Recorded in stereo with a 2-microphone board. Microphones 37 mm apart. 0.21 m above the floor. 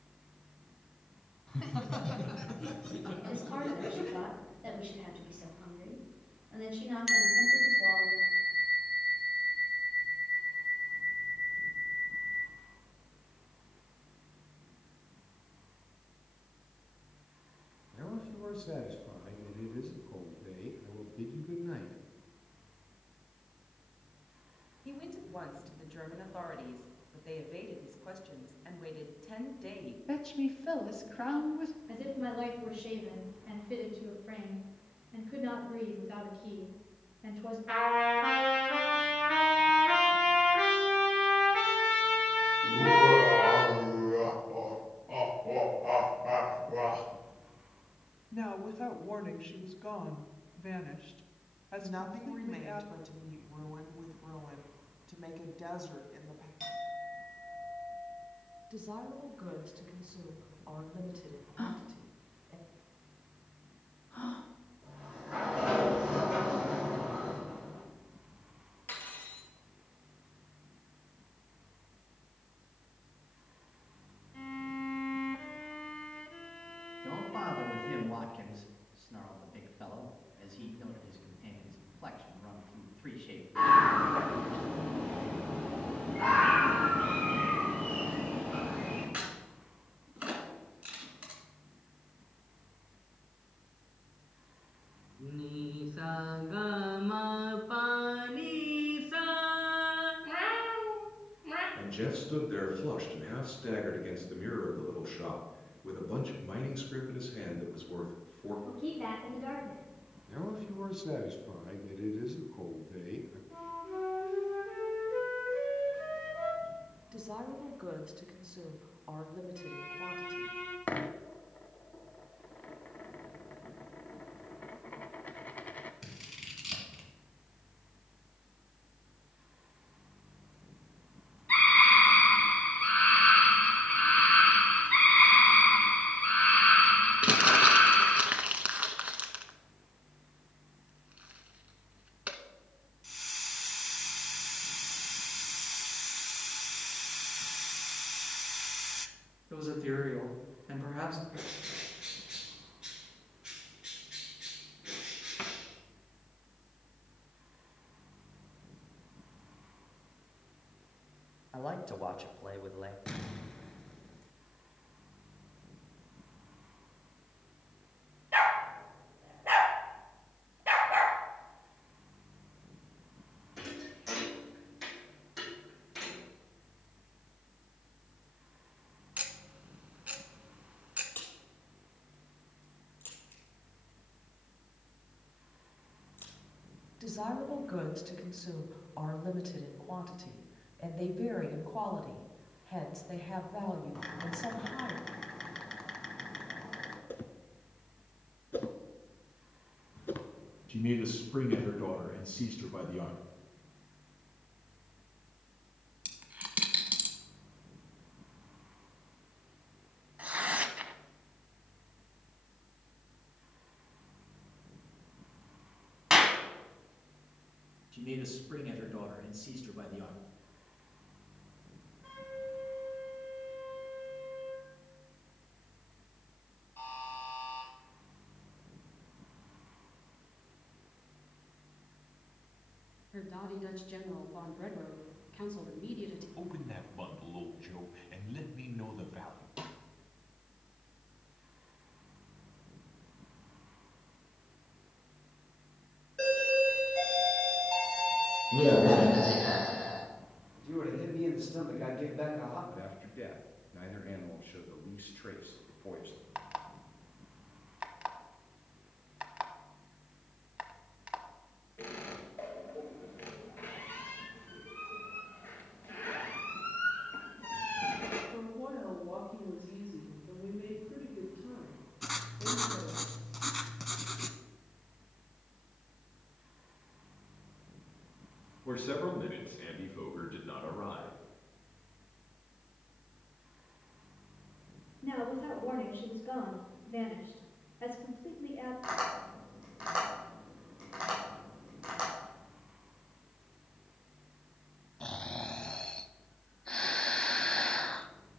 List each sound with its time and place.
1.5 s laughter: 15° left (ahead or behind), 1.3 m; by 4.2 s 10° left (ahead or behind), 3.5 m
3.2 s a woman speaking: 30° right (ahead or behind), 5 m
7.1 s a bell: 10° right (ahead or behind), 0.9 m
17.9 s a man speaking: 15° left (ahead or behind), 1.1 m
24.9 s a woman speaking: 10° left (ahead or behind), 1.1 m
30.1 s a woman speaking: 10° left (ahead or behind), 1.0 m
31.9 s a woman speaking: 15° right (ahead or behind), 4 m
37.7 s a trumpet: 15° right (ahead or behind), 4 m
42.6 s laughter: 10° right (ahead or behind), 4.5 m
48.3 s a woman speaking: 20° left (ahead or behind), 1.1 m
51.8 s a woman speaking: 5° right (ahead or behind), 1.3 m
56.6 s a clink: 5° right (ahead or behind), 4 m
58.7 s a woman speaking: 30° right (ahead or behind), 1.5 m
61.6 s a gasp: 50° left (ahead or behind), 1.4 m
64.8 s a sliding door: 20° right (ahead or behind), 5 m
68.9 s cutlery clinking: 75° left (ahead or behind), 2.5 m
74.3 s a violin: 25° left (ahead or behind), 0.6 m
77.0 s a man speaking: 10° left (ahead or behind), 1.6 m
83.5 s a scream: 10° left (ahead or behind), 2.5 m
89.1 s a crack: 35° right (ahead or behind), 2.5 m
95.2 s singing: 30° right (ahead or behind), 1.3 m
100.2 s a cat meowing: 5° left (ahead or behind), 2.5 m
101.8 s a man speaking: 20° left (ahead or behind), 3.5 m
108.7 s a woman speaking: centre (ahead or behind), 1.9 m
110.3 s a man speaking: 10° right (ahead or behind), 1.0 m
113.5 s a flute: 10° right (ahead or behind), 4.5 m
117.1 s a woman speaking: 25° right (ahead or behind), 1.4 m
119.6 s a violin: 45° left (ahead or behind), 2 m
120.9 s a dropped coin: 50° left (ahead or behind), 0.5 m
126.0 s scissors: 5° right (ahead or behind), 2.0 m
131.5 s a scream: 45° left (ahead or behind), 2.5 m
137.2 s crumpling: 40° right (ahead or behind), 0.8 m
143.0 s a hiss: centre (ahead or behind), 0.7 m
149.5 s a woman speaking: 15° right (ahead or behind), 3 m
151.3 s a bird: 20° right (ahead or behind), 1.4 m
155.4 s a cupboard door: 45° left (ahead or behind), 1.4 m
161.5 s a man speaking: 25° left (ahead or behind), 1.1 m
163.1 s an explosion: 15° left (ahead or behind), 0.9 m
168.3 s a dog barking: 60° right (ahead or behind), 1.9 m
173.6 s a thud: centre (ahead or behind), 4.5 m
179.2 s ticking: 40° right (ahead or behind), 0.9 m
181.2 s a crack: 75° left (ahead or behind), 3.5 m
187.0 s a woman speaking: 10° left (ahead or behind), 1.4 m
193.9 s typing on a keyboard: 15° left (ahead or behind), 1.1 m
197.1 s a whoosh: 65° left (ahead or behind), 0.7 m
200.7 s a man speaking: 30° left (ahead or behind), 1.4 m
206.1 s a dropped coin: 45° right (ahead or behind), 0.8 m
210.2 s tearing paper: 40° right (ahead or behind), 0.6 m
216.1 s a clap: 15° right (ahead or behind), 1.2 m
217.9 s a man speaking: 10° right (ahead or behind), 2.5 m
222.0 s a flute: 25° right (ahead or behind), 3.5 m
226.8 s a buzzer: 75° left (ahead or behind), 3 m
233.1 s a woman speaking: 35° left (ahead or behind), 1.7 m
236.4 s a man speaking: 5° left (ahead or behind), 1.1 m
239.6 s a snare drum: 25° right (ahead or behind), 1.1 m
246.2 s a doorbell: 20° left (ahead or behind), 3 m
250.6 s a man speaking: 5° right (ahead or behind), 6 m
252.7 s a man speaking: 65° left (ahead or behind), 2.5 m
256.4 s an alarm clock: 30° right (ahead or behind), 0.8 m
261.8 s a squeak: 75° left (ahead or behind), 1.9 m
268.3 s a woman speaking: 45° left (ahead or behind), 3.5 m
272.0 s writing: centre (ahead or behind), 0.7 m
278.6 s a man speaking: 50° left (ahead or behind), 2 m
285.0 s a woman speaking: 70° left (ahead or behind), 3.5 m
288.8 s tapping: 30° right (ahead or behind), 5.5 m
295.0 s snoring: 25° left (ahead or behind), 0.5 m